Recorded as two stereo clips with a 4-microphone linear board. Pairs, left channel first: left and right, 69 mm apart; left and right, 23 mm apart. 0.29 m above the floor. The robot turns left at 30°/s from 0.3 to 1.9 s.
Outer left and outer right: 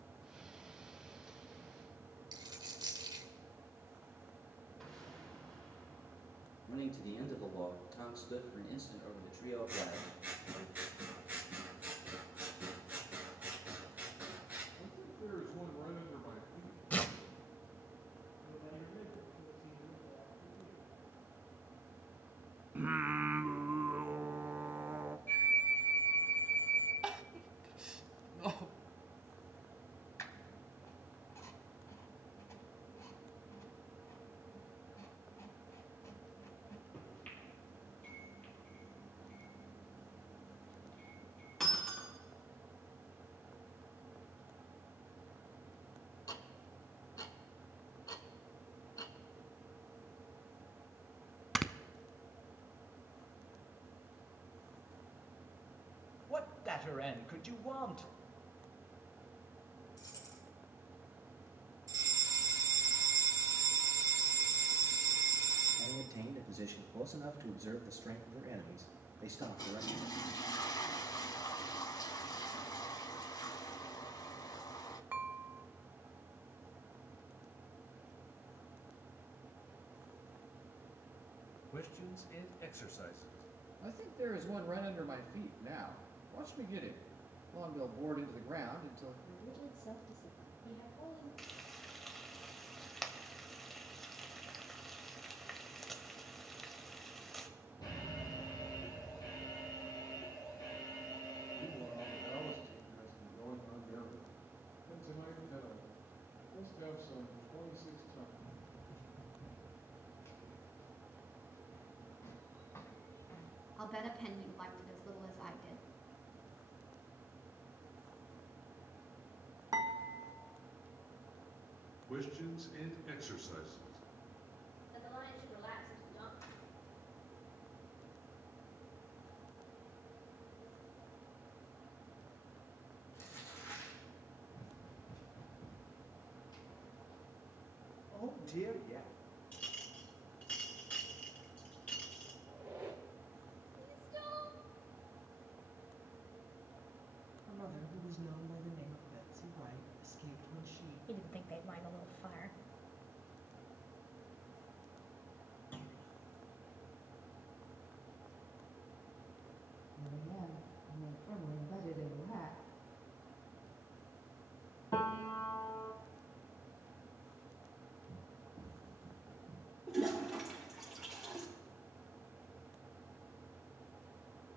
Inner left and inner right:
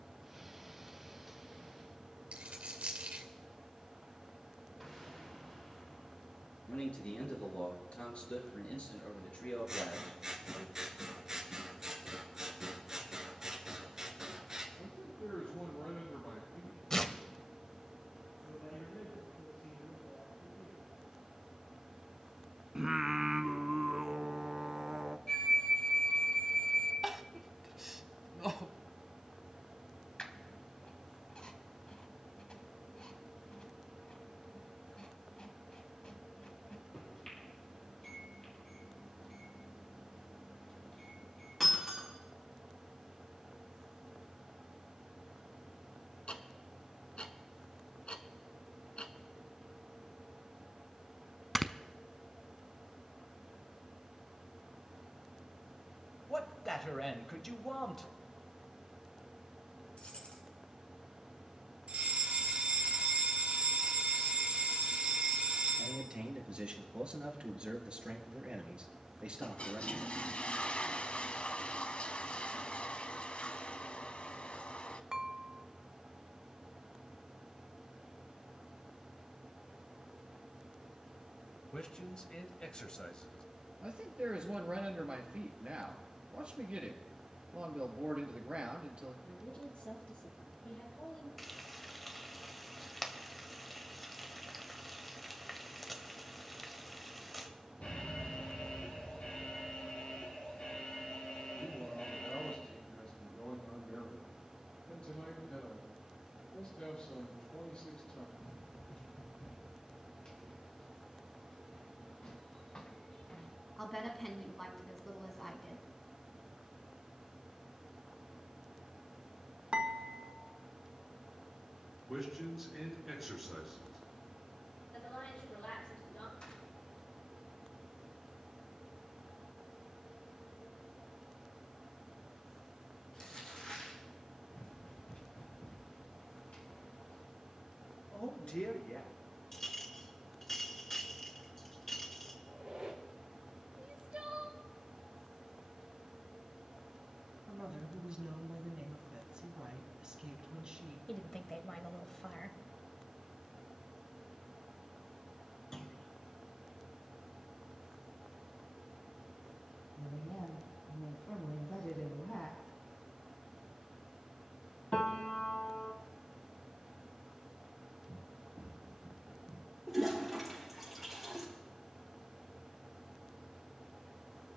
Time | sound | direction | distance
2.3 | a dropped coin | 80° right | 2.5 m
4.8 | an explosion | 10° left (ahead or behind) | 9.5 m
6.7 | a man speaking | 65° left (ahead or behind) | 4 m
9.7 | scissors | 25° right (ahead or behind) | 2.5 m
14.8 | a man speaking | 75° left (ahead or behind) | 5.5 m
16.9 | tearing paper | 25° left (ahead or behind) | 1.1 m
18.4 | a man speaking | 60° left (ahead or behind) | 7.5 m
22.8 | singing | 30° right (ahead or behind) | 0.6 m
25.3 | a flute | 30° left (ahead or behind) | 1.3 m
27.0 | crying | 10° right (ahead or behind) | 0.8 m
30.2 | a squeak | 45° left (ahead or behind) | 1.5 m
36.9 | a microwave | 20° left (ahead or behind) | 6.5 m
41.6 | breaking glass | 5° left (ahead or behind) | 8.5 m
46.3 | ticking | 60° left (ahead or behind) | 1.2 m
51.5 | snoring | 5° left (ahead or behind) | 0.7 m
56.3 | a man speaking | 10° left (ahead or behind) | 1.5 m
60.0 | keys jangling | 60° left (ahead or behind) | 2 m
61.9 | a fire alarm | 55° right (ahead or behind) | 5.5 m
65.8 | a man speaking | 50° right (ahead or behind) | 4 m
69.4 | a toilet flushing | 70° left (ahead or behind) | 0.7 m
75.1 | dishes clattering | 30° right (ahead or behind) | 0.7 m
81.7 | a man speaking | 40° left (ahead or behind) | 1.3 m
83.8 | a man speaking | 50° right (ahead or behind) | 4 m
89.2 | a woman speaking | 75° left (ahead or behind) | 6 m
91.4 | frying | 5° left (ahead or behind) | 1.4 m
97.8 | an alarm | 80° left | 8.5 m
101.5 | a man speaking | 45° left (ahead or behind) | 7.5 m
108.4 | running footsteps | 40° left (ahead or behind) | 7.5 m
113.8 | a woman speaking | 10° left (ahead or behind) | 1.9 m
119.7 | dishes clattering | 65° right (ahead or behind) | 1.9 m
122.1 | a man speaking | 5° right (ahead or behind) | 5 m
124.9 | a woman speaking | 75° left (ahead or behind) | 9 m
126.4 | snoring | 45° left (ahead or behind) | 8.5 m
133.1 | crumpling | 40° left (ahead or behind) | 7.5 m
134.5 | running footsteps | 80° left | 5 m
138.1 | a man speaking | 60° left (ahead or behind) | 3.5 m
139.5 | a clink | 20° left (ahead or behind) | 3 m
142.4 | a squeak | 25° right (ahead or behind) | 5.5 m
143.8 | crying | 60° right (ahead or behind) | 3.5 m
147.5 | a woman speaking | 40° right (ahead or behind) | 2.5 m
151.1 | a woman speaking | 25° left (ahead or behind) | 1.5 m
155.7 | a clunk | 25° left (ahead or behind) | 1.4 m
160.0 | a woman speaking | 50° left (ahead or behind) | 2.5 m
164.9 | a piano | 55° left (ahead or behind) | 2 m
168.1 | running footsteps | 80° right | 3 m
169.9 | a toilet flushing | centre (ahead or behind) | 7 m